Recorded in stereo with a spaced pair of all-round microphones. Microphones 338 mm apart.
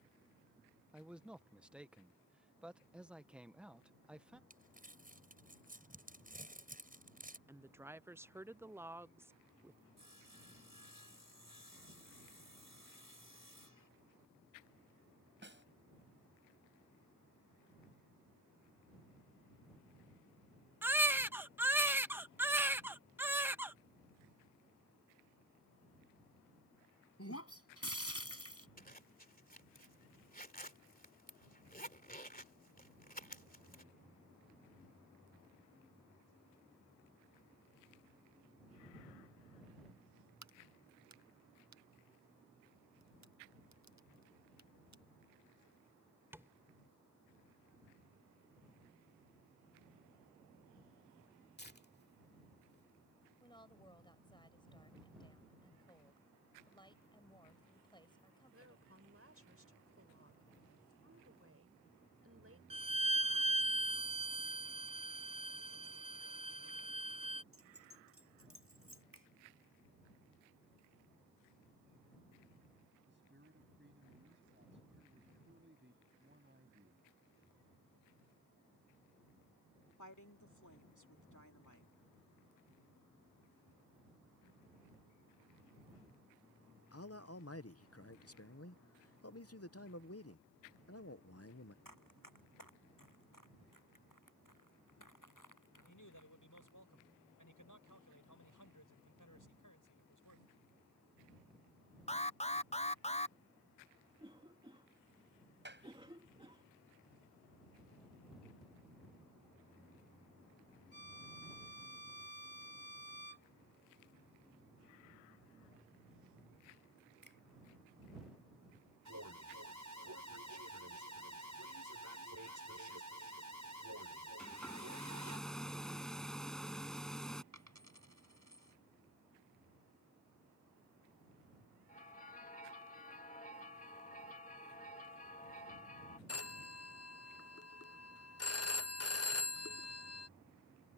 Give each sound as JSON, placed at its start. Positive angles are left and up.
{"t": 0.9, "sound": "a man speaking", "side_deg": -5}
{"t": 4.5, "sound": "crumpling", "side_deg": -25}
{"t": 7.5, "sound": "a woman speaking", "side_deg": -10}
{"t": 10.0, "sound": "sawing", "side_deg": 75}
{"t": 15.4, "sound": "a snare drum", "side_deg": -35}
{"t": 20.8, "sound": "a baby crying", "side_deg": -5}
{"t": 27.2, "sound": "breaking glass", "side_deg": 45}
{"t": 28.8, "sound": "a zipper", "side_deg": 25}
{"t": 40.4, "sound": "a crack", "side_deg": -55}
{"t": 46.3, "sound": "tapping", "side_deg": -5}
{"t": 51.6, "sound": "tearing paper", "side_deg": 30}
{"t": 53.4, "sound": "a woman speaking", "side_deg": 15}
{"t": 58.5, "sound": "a woman speaking", "side_deg": -40}
{"t": 62.7, "sound": "a violin", "side_deg": -70}
{"t": 67.5, "sound": "keys jangling", "side_deg": -40}
{"t": 69.1, "sound": "a finger snap", "side_deg": -75}
{"t": 73.0, "sound": "a man speaking", "side_deg": -30}
{"t": 80.0, "sound": "a woman speaking", "side_deg": 60}
{"t": 86.9, "sound": "a man speaking", "side_deg": 45}
{"t": 91.8, "sound": "running footsteps", "side_deg": 75}
{"t": 95.9, "sound": "a man speaking", "side_deg": 65}
{"t": 102.1, "sound": "an alarm", "side_deg": 20}
{"t": 104.2, "sound": "a cough", "side_deg": -15}
{"t": 105.7, "sound": "a clap", "side_deg": -30}
{"t": 110.9, "sound": "a violin", "side_deg": 30}
{"t": 117.2, "sound": "a finger snap", "side_deg": 85}
{"t": 119.0, "sound": "an alarm", "side_deg": -55}
{"t": 124.4, "sound": "a hair dryer", "side_deg": 0}
{"t": 127.5, "sound": "a dropped coin", "side_deg": -55}
{"t": 131.9, "sound": "a bell", "side_deg": 25}
{"t": 136.3, "sound": "a phone ringing", "side_deg": 45}